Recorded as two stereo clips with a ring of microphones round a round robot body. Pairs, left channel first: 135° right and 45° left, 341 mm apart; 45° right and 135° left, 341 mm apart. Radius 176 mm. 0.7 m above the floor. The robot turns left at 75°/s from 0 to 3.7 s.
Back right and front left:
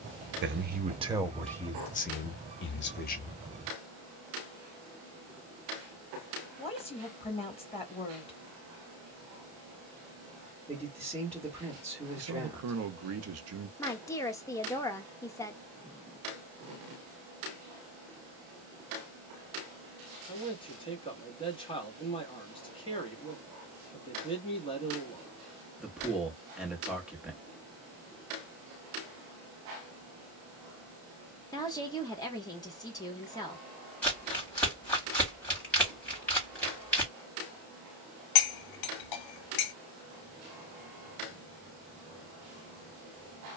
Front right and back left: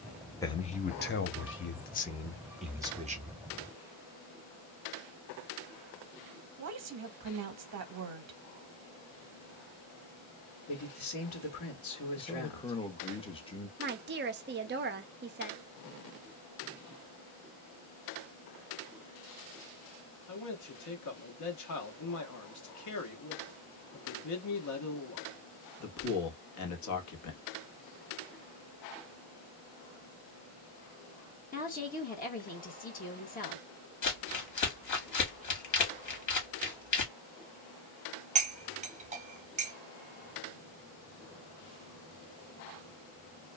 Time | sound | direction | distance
0.4 | a man speaking | 30° left | 0.7 m
6.6 | a woman speaking | 155° left | 0.8 m
10.7 | a man speaking | 35° right | 1.4 m
12.2 | a man speaking | 25° left | 0.6 m
13.8 | a woman speaking | 155° left | 0.5 m
20.3 | a man speaking | 60° right | 1.1 m
25.8 | a man speaking | 40° right | 1.0 m
31.5 | a woman speaking | 70° right | 1.1 m
34.0 | crumpling | 50° right | 1.7 m
38.4 | cutlery clinking | 155° right | 0.7 m